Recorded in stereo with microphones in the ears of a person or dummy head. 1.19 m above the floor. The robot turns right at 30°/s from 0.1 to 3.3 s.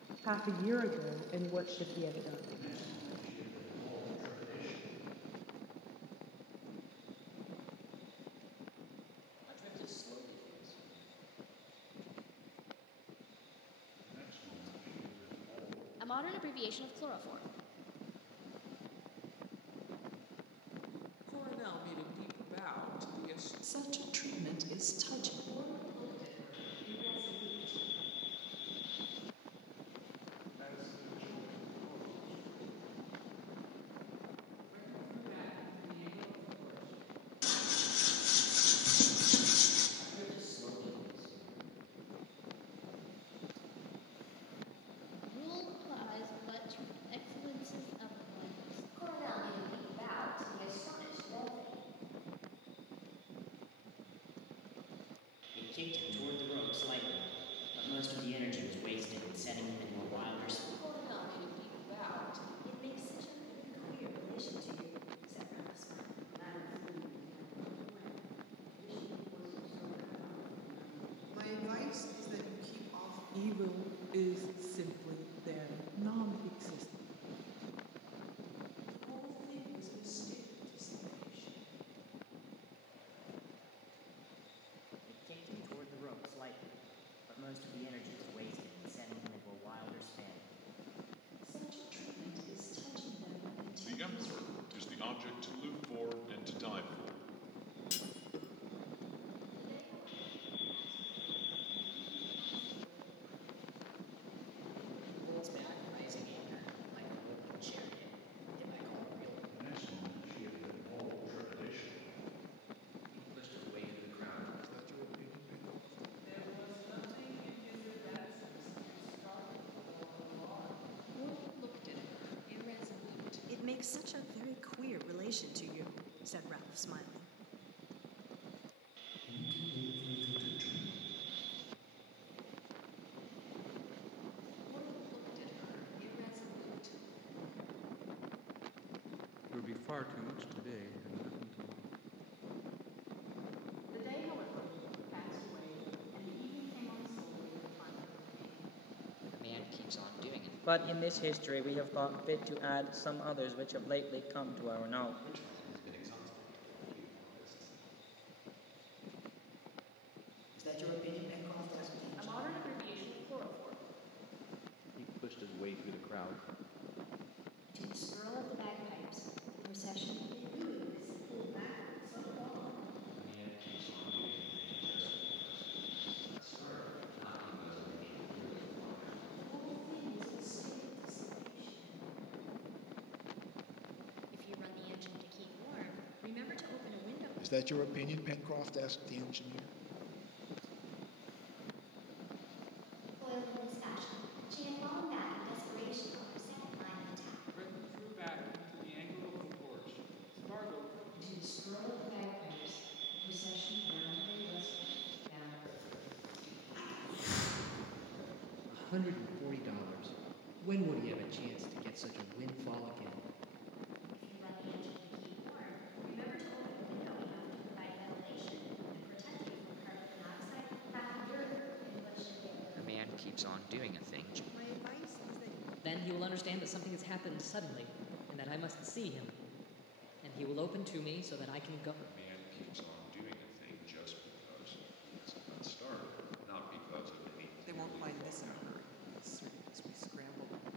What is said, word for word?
half a year ago, and what should he have done? A modern abbreviation of chloroform. Coronel made a deep bow to the issue. Such a treatment is touching. Kicked toward the rope slightly, but most of the energy was wasted in setting him into a wilder spot. Coronel made a deep bow. It makes such a clear relation to you, said Rasmus. That is my advice is that you keep off. Evil is simply then non-existent. The whole thing was a mistake of dissipation. Rope slightly, but most of the energy was wasted in sending him into a wilder spin. Such a treatment is touching them. The emperor is the object to live for and to die for. Pulls back, rising anger, like a whipping chariot. If I call it real. The next moment, she had been all trepidation. He pushed her away to the crowd. Is that your opinion? It makes such a very queer relation to you, said Ralph, smiling. It would be far too much today and nothing tomorrow. The day, however, passed away, and the evening came on slowly with final pain. A man keeps on doing it. But in this history, we have thought fit to add some others which have lately come to our knowledge. Which one has been exhausted? Is that your opinion, Pencroft? A modern abbreviation of chloroform. He pushed his way through the crowd. To the swirl of the bagpipes, the procession moves, pulled back, so long. A man keeps on doing it. A swerve, not because of the Is that your opinion, Pencroft? Asked the engineer. Foiled in discussion, she had fallen back in desperation on her second line of attack. Britain threw back into the angle of the porch. Spargo to the swirl of the bagpipes, procession roundly westward, down. one hundred forty dollars. When would he have a chance to get such a windfall again? Keeps on doing a thing. My advice is that then he will understand that something has happened suddenly, and that I must see him. And he will open to me so that I can go. A man keeps on doing a thing just because it's got started, not because of any. They won't find this in a hurry. As we scramble.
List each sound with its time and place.
0.2 s a woman speaking: 25° right, 0.5 m; by 2.4 s 35° left, 0.5 m
2.5 s a man speaking: 80° left, 3.5 m; by 4.9 s 75° left (ahead or behind), 3.5 m
9.5 s a man speaking: 15° left (ahead or behind), 2.5 m
14.1 s a man speaking: 15° right (ahead or behind), 3 m
16.0 s a woman speaking: 20° left (ahead or behind), 0.5 m
21.3 s a woman speaking: 55° left (ahead or behind), 0.9 m
23.6 s a woman speaking: 80° right, 1.4 m
25.4 s a woman speaking: 75° left (ahead or behind), 5 m
30.6 s a man speaking: 40° left (ahead or behind), 3 m
34.7 s a man speaking: 80° right, 2.5 m
37.4 s scissors: 75° left (ahead or behind), 1.0 m
40.0 s a man speaking: 15° right (ahead or behind), 6.5 m
45.3 s a woman speaking: 30° left (ahead or behind), 1.6 m
49.0 s a woman speaking: 10° left (ahead or behind), 6 m
55.5 s a man speaking: 35° left (ahead or behind), 3 m
60.8 s a woman speaking: 25° left (ahead or behind), 3 m
62.6 s a woman speaking: 35° left (ahead or behind), 3.5 m
66.2 s a woman speaking: centre (ahead or behind), 3 m
71.3 s a woman speaking: 80° right, 3 m
73.3 s a woman speaking: 65° right (ahead or behind), 0.7 m
78.9 s a woman speaking: 70° left (ahead or behind), 3.5 m
85.1 s a man speaking: 15° left (ahead or behind), 1.4 m
91.4 s a woman speaking: 10° right (ahead or behind), 3 m
93.8 s a man speaking: centre (ahead or behind), 1.5 m
97.9 s a clunk: 35° left (ahead or behind), 0.7 m
99.6 s a woman speaking: 70° right (ahead or behind), 5 m
105.0 s a man speaking: 65° right (ahead or behind), 1.9 m
109.5 s a man speaking: 35° left (ahead or behind), 5 m
113.1 s a man speaking: 70° right (ahead or behind), 2.5 m
114.6 s a man speaking: 70° right (ahead or behind), 1.4 m
116.2 s a woman speaking: 80° left, 4.5 m
121.1 s a woman speaking: 40° left (ahead or behind), 1.4 m
123.5 s a woman speaking: 80° right, 0.7 m
129.3 s a man speaking: 70° left (ahead or behind), 3.5 m
134.6 s a woman speaking: 65° left (ahead or behind), 3 m
139.5 s a man speaking: 5° left (ahead or behind), 0.7 m
143.9 s a woman speaking: 20° left (ahead or behind), 2 m
149.3 s a man speaking: 20° left (ahead or behind), 1.2 m
150.7 s a man speaking: 10° left (ahead or behind), 0.5 m
155.2 s a man speaking: 40° right (ahead or behind), 3 m
160.6 s a man speaking: 80° left, 2.5 m
162.2 s a woman speaking: 15° right (ahead or behind), 2.5 m
165.0 s a man speaking: 25° left (ahead or behind), 0.5 m
167.7 s a woman speaking: 35° left (ahead or behind), 1.8 m
170.3 s a woman speaking: 10° left (ahead or behind), 2.5 m
173.1 s a man speaking: 35° left (ahead or behind), 3.5 m
179.4 s a woman speaking: 45° left (ahead or behind), 4 m
184.3 s a woman speaking: 60° right (ahead or behind), 1.5 m
187.4 s a man speaking: 45° left (ahead or behind), 0.6 m
193.2 s a woman speaking: 45° right (ahead or behind), 5 m
197.5 s a man speaking: centre (ahead or behind), 2.5 m
201.1 s a woman speaking: 35° left (ahead or behind), 6.5 m
205.7 s a hiss: 60° left (ahead or behind), 3.5 m
208.7 s a man speaking: 55° right (ahead or behind), 0.8 m
214.1 s a woman speaking: 85° left, 5 m
220.9 s a woman speaking: 10° left (ahead or behind), 6.5 m
222.8 s a man speaking: 70° right (ahead or behind), 0.5 m
224.5 s a woman speaking: 65° left (ahead or behind), 0.7 m
225.8 s a man speaking: 30° left (ahead or behind), 0.5 m
232.0 s a man speaking: 50° left (ahead or behind), 2 m
237.7 s a woman speaking: 40° right (ahead or behind), 0.8 m